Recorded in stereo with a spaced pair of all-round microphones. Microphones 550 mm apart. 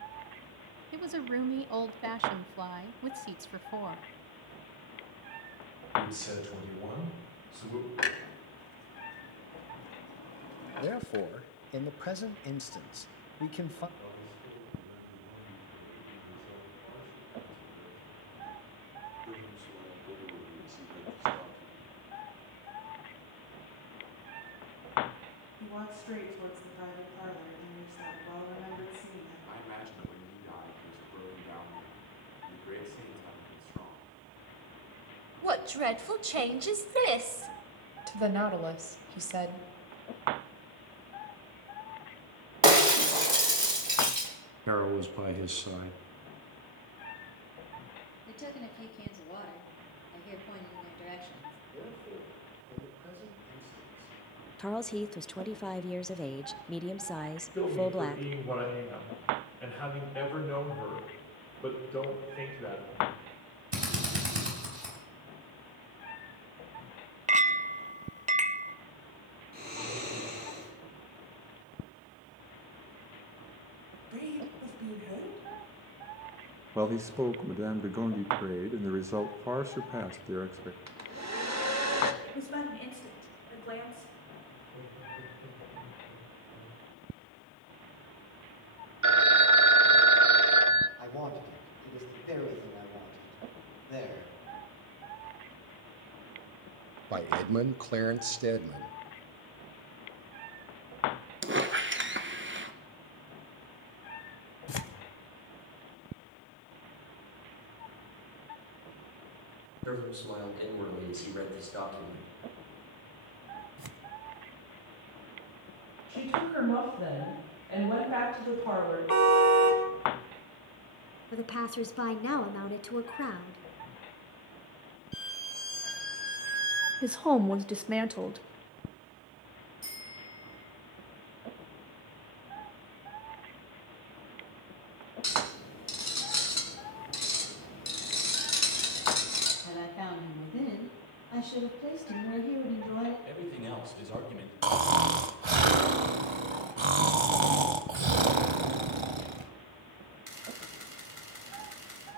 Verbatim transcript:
It was a roomy, old-fashioned fly with seats for four. You said twenty-one, so we'll... Therefore, in the present instance, we can find... You walk straight towards the private parlor and reach that well-remembered scene. I imagine that when you died, he was burrowing down there, and the great saints haven't been strong. What dreadful change is this? To the Nautilus, he said. Carol was by his side. They took in a few cans of water. I hear pointing in their directions. Therefore, in the present instance, Charles Heath was twenty-five years of age, medium size, full black. Being what I am, and having ever known her, but don't think that. While he spoke, Madame de Gondi prayed, and the result far surpassed their expectations. It was but an instant, a glance. I wanted it. It was the very thing I wanted. There. By Edmund Clarence Stedman. Irving smiled inwardly as he read this document. She took her muff then, and went back to the parlor. Where the passers-by now amounted to a crowd. His home was dismantled. I should have placed him where he would enjoy it. Everything else is argument.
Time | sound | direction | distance
0.9 | a woman speaking | 45° right (ahead or behind) | 0.5 m
6.0 | a man speaking | 60° right (ahead or behind) | 7 m
8.0 | a clunk | 50° left (ahead or behind) | 1.0 m
10.8 | a man speaking | 60° left (ahead or behind) | 0.8 m
14.0 | a man speaking | 85° right | 7 m
19.2 | a man speaking | 20° right (ahead or behind) | 4.5 m
25.6 | a woman speaking | 45° left (ahead or behind) | 3.5 m
29.5 | a man speaking | 40° left (ahead or behind) | 4.5 m
35.4 | a woman speaking | 75° right (ahead or behind) | 1.0 m
38.1 | a woman speaking | 65° right (ahead or behind) | 1.4 m
42.6 | breaking glass | 50° right (ahead or behind) | 2.5 m
44.7 | a man speaking | 35° right (ahead or behind) | 0.9 m
48.3 | a woman speaking | 15° left (ahead or behind) | 3.5 m
51.7 | a man speaking | 5° right (ahead or behind) | 8 m
54.6 | a woman speaking | centre (ahead or behind) | 0.6 m
57.5 | a man speaking | centre (ahead or behind) | 9.5 m
63.7 | a drill | 75° right (ahead or behind) | 4 m
67.3 | a clink | 15° right (ahead or behind) | 0.5 m
69.5 | snoring | 15° right (ahead or behind) | 7.5 m
74.1 | a woman speaking | 90° right | 3.5 m
76.8 | a man speaking | 5° right (ahead or behind) | 1.3 m
80.9 | a hair dryer | 30° right (ahead or behind) | 1.3 m
82.2 | a woman speaking | 20° left (ahead or behind) | 5.5 m
84.5 | laughter | 65° right (ahead or behind) | 8.5 m
89.0 | a phone ringing | 35° right (ahead or behind) | 0.6 m
91.0 | a man speaking | 80° left | 5 m
97.1 | a man speaking | 85° right | 0.8 m
101.4 | a squeak | 20° right (ahead or behind) | 0.9 m
104.7 | tearing paper | 50° left (ahead or behind) | 0.7 m
109.8 | a man speaking | 65° right (ahead or behind) | 5.5 m
113.8 | tearing paper | 40° right (ahead or behind) | 0.8 m
116.1 | a woman speaking | 55° right (ahead or behind) | 5 m
119.1 | a car horn | 30° right (ahead or behind) | 3 m
121.3 | a woman speaking | 25° left (ahead or behind) | 1.0 m
125.1 | a violin | 50° left (ahead or behind) | 2.5 m
127.0 | a woman speaking | centre (ahead or behind) | 0.7 m
129.8 | a bicycle bell | 75° right (ahead or behind) | 9.5 m
135.2 | a clink | 30° left (ahead or behind) | 2 m
139.6 | a woman speaking | 65° left (ahead or behind) | 3 m
143.2 | a man speaking | 80° left | 5 m
144.6 | snoring | 55° right (ahead or behind) | 1.0 m
150.3 | a camera shutter | 70° right (ahead or behind) | 4.5 m